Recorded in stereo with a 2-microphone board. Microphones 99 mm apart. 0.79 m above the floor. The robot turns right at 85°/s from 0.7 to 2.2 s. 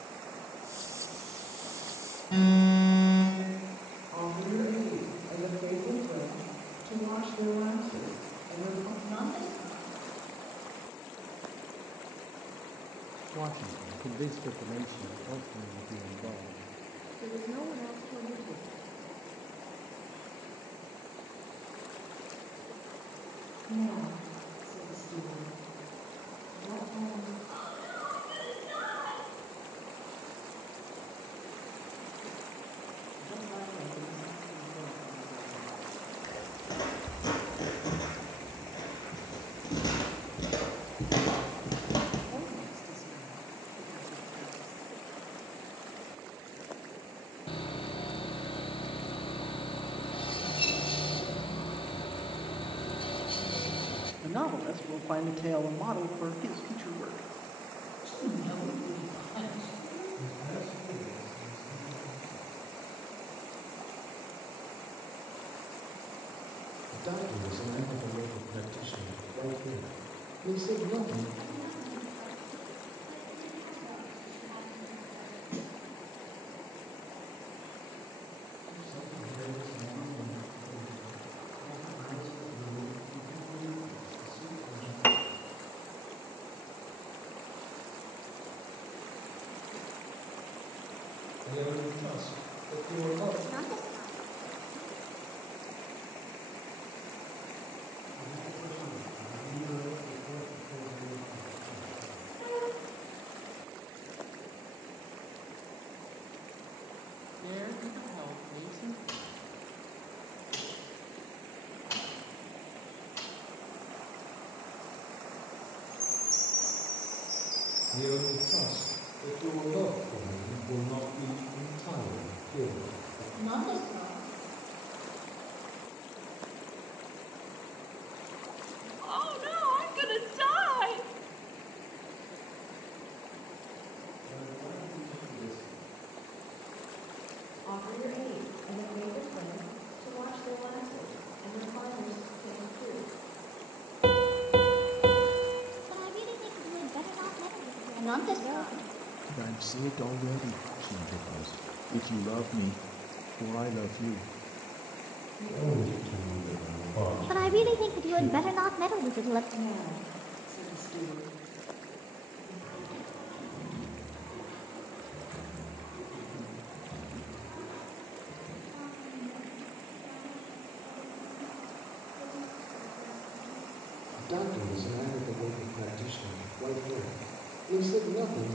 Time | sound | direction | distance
2.3 | an alarm | 55° left (ahead or behind) | 7 m
4.1 | a woman speaking | 75° right (ahead or behind) | 3.5 m
9.0 | a woman speaking | centre (ahead or behind) | 5 m
13.3 | a man speaking | 35° right (ahead or behind) | 0.8 m
17.2 | a woman speaking | 10° right (ahead or behind) | 1.4 m
23.7 | a woman speaking | 25° left (ahead or behind) | 6.5 m
27.4 | a woman speaking | 20° right (ahead or behind) | 5 m
33.2 | a man speaking | 15° left (ahead or behind) | 2.5 m
36.2 | a squeak | 45° left (ahead or behind) | 1.9 m
42.3 | a woman speaking | 30° right (ahead or behind) | 1.7 m
47.5 | sawing | 65° left (ahead or behind) | 0.5 m
54.2 | a man speaking | 10° right (ahead or behind) | 1.4 m
57.9 | a woman speaking | 85° left | 4 m
60.2 | a man speaking | 20° left (ahead or behind) | 6 m
66.9 | a man speaking | 60° right (ahead or behind) | 2.5 m
71.4 | a woman speaking | 45° right (ahead or behind) | 5 m
75.5 | a snare drum | 20° right (ahead or behind) | 1.9 m
78.7 | a man speaking | 10° left (ahead or behind) | 7.5 m
85.0 | a piano | 20° left (ahead or behind) | 0.8 m
91.5 | a man speaking | 45° right (ahead or behind) | 3 m
93.4 | a woman speaking | 5° right (ahead or behind) | 1.8 m
98.2 | a man speaking | 20° left (ahead or behind) | 7 m
102.4 | a flute | 75° left (ahead or behind) | 4 m
107.4 | a woman speaking | 45° right (ahead or behind) | 1.8 m
109.1 | a pop | 30° left (ahead or behind) | 3 m
115.9 | a chime | 50° left (ahead or behind) | 5.5 m
117.9 | a man speaking | 50° left (ahead or behind) | 2.5 m
123.3 | a woman speaking | 70° right (ahead or behind) | 4 m
129.0 | a woman speaking | 5° right (ahead or behind) | 0.8 m
134.2 | a man speaking | 40° left (ahead or behind) | 4.5 m
137.7 | a woman speaking | 75° left (ahead or behind) | 3.5 m
144.0 | a piano | 80° right | 0.9 m
145.9 | a woman speaking | 65° right (ahead or behind) | 1.1 m
148.0 | a woman speaking | 5° right (ahead or behind) | 1.5 m
149.3 | a man speaking | 45° left (ahead or behind) | 0.6 m
155.4 | a man speaking | 70° left (ahead or behind) | 4 m
157.3 | a woman speaking | 15° right (ahead or behind) | 0.5 m
159.5 | a woman speaking | 65° left (ahead or behind) | 2 m
162.6 | singing | 60° left (ahead or behind) | 7.5 m
168.6 | a woman speaking | 60° right (ahead or behind) | 2.5 m
174.2 | a man speaking | 70° right (ahead or behind) | 2.5 m